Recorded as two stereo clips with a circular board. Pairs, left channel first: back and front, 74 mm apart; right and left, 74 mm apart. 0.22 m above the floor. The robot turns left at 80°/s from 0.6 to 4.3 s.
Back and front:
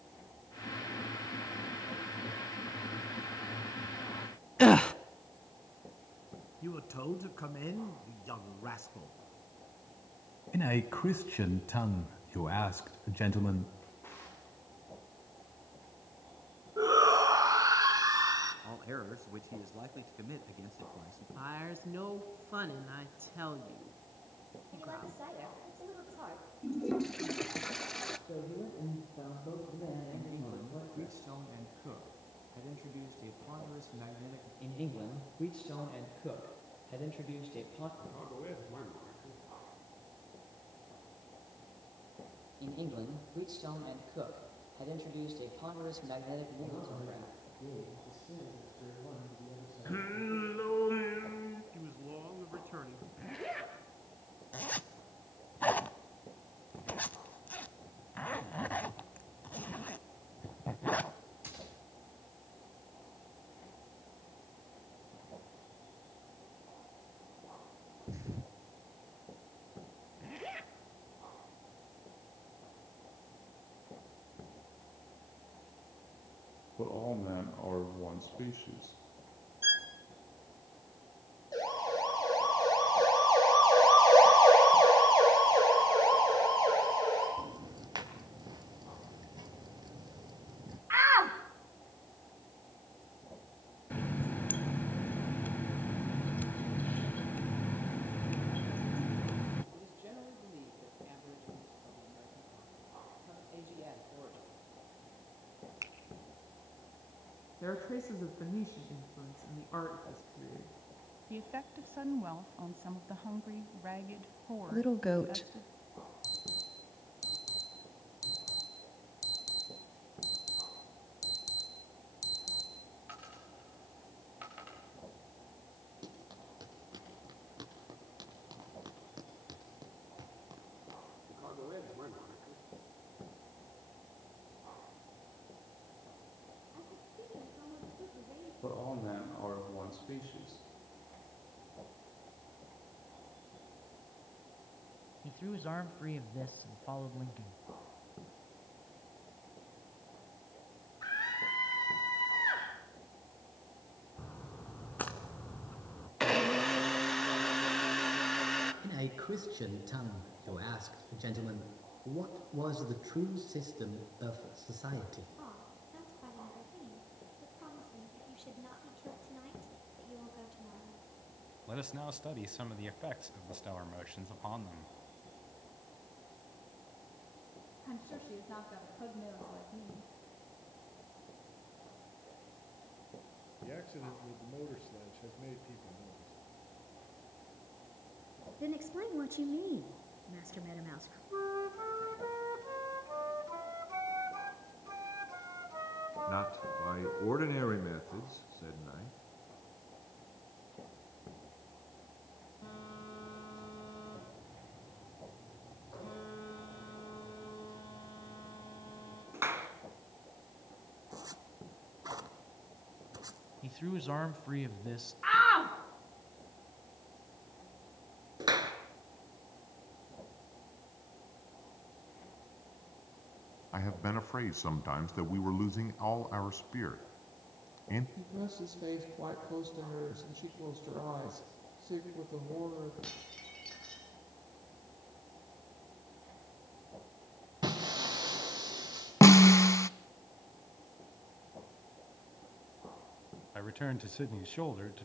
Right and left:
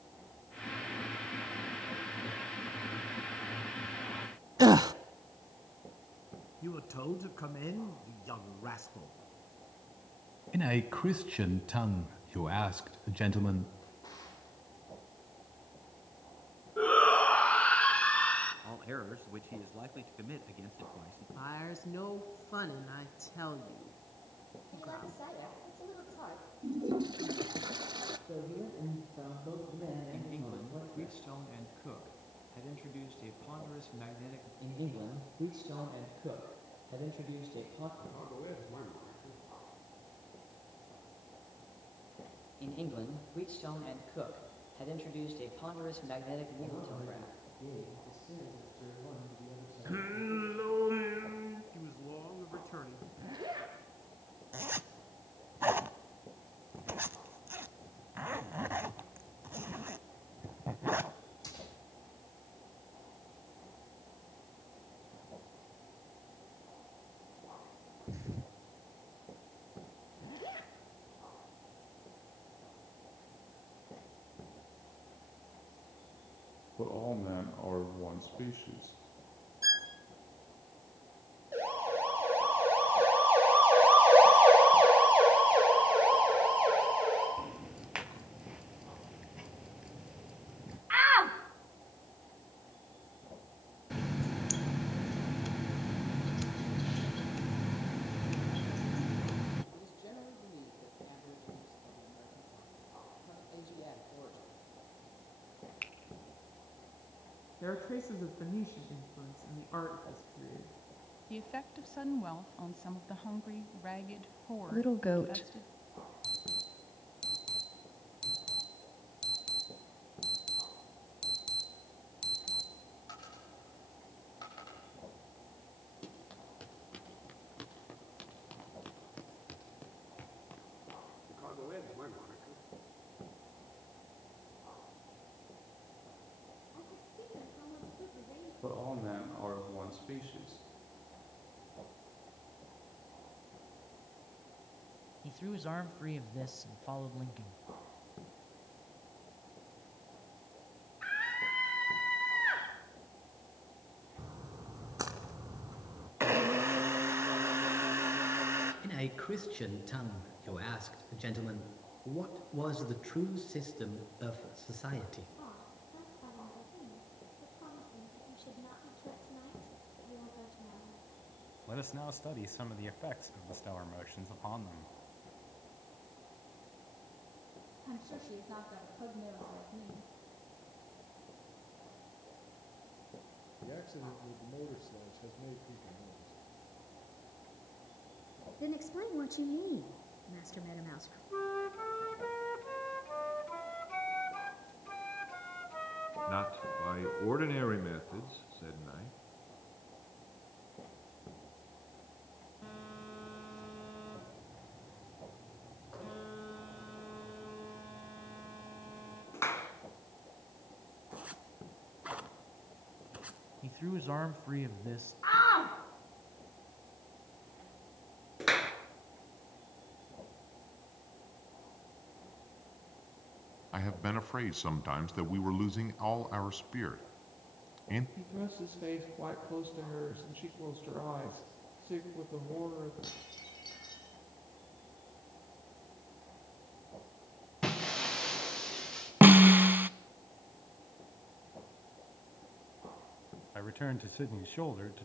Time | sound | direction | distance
4.6 | a gasp | 105° left | 0.6 m
6.6 | a man speaking | 135° right | 2 m
10.5 | a man speaking | 155° left | 1.1 m
13.8 | a drawer | 120° right | 9.5 m
16.8 | a shout | 20° right | 2.5 m
18.6 | a man speaking | 35° left | 1.8 m
21.4 | a woman speaking | 50° right | 2 m
24.7 | a woman speaking | 55° right | 7.5 m
26.6 | a toilet flushing | 95° left | 1.1 m
28.3 | a man speaking | 160° left | 7 m
30.1 | a man speaking | 20° right | 2.5 m
34.6 | a man speaking | 110° left | 6 m
38.0 | a man speaking | 125° right | 6.5 m
42.6 | a man speaking | 20° right | 7.5 m
46.6 | a man speaking | 135° right | 9.5 m
49.9 | singing | 135° left | 3.5 m
51.7 | a man speaking | 50° right | 2.5 m
53.2 | a zipper | 100° left | 4.5 m
54.5 | a zipper | 125° left | 0.8 m
61.4 | a splash | 60° right | 9.5 m
68.1 | a thud | 45° left | 1.9 m
70.2 | a zipper | 80° right | 1.7 m
76.8 | a man speaking | 135° right | 5 m
79.6 | a violin | 55° left | 1.5 m
81.5 | a siren | 150° left | 6.5 m
87.4 | ticking | 10° left | 2.5 m
90.9 | a shout | 30° left | 1.6 m
93.9 | a running tap | 175° right | 0.8 m
99.7 | a man speaking | 60° right | 6.5 m
105.8 | a finger snap | 20° right | 1.8 m
107.6 | a woman speaking | 135° right | 3 m
111.3 | a woman speaking | 20° right | 1.1 m
114.7 | a woman speaking | 105° right | 1.0 m
116.2 | an alarm | 165° right | 3 m
123.1 | a dropped coin | 65° right | 8.5 m
126.0 | running footsteps | 15° right | 8 m
131.3 | a man speaking | 25° left | 7.5 m
136.7 | a woman speaking | 45° right | 5 m
138.6 | a man speaking | 165° left | 9.5 m
145.2 | a man speaking | straight behind | 1.0 m
151.0 | a scream | 165° right | 3 m
154.2 | a splash | 115° left | 2.5 m
156.2 | a blender | 100° left | 1.8 m
158.8 | a man speaking | 10° right | 4 m
165.4 | a woman speaking | 85° right | 7 m
171.7 | a man speaking | 65° right | 1.3 m
177.8 | a woman speaking | 125° left | 8 m
183.6 | a man speaking | 110° right | 4.5 m
188.6 | a woman speaking | 50° right | 2.5 m
191.3 | a flute | 15° right | 1.6 m
196.3 | a man speaking | 150° right | 2.0 m
202.6 | a phone buzzing | 175° right | 9.5 m
209.3 | a clap | 45° right | 2.5 m
211.1 | a zipper | 20° left | 1.4 m
213.6 | a man speaking | 95° left | 1.4 m
215.2 | a shout | 100° right | 2.5 m
218.4 | a clap | 5° left | 2 m
223.7 | a man speaking | 175° left | 1.2 m
228.2 | a woman speaking | 25° left | 6 m
233.0 | dishes clattering | 100° right | 6 m
237.6 | breaking glass | 10° right | 5 m
239.2 | a snare drum | 150° left | 0.8 m
243.6 | a man speaking | 120° right | 1.2 m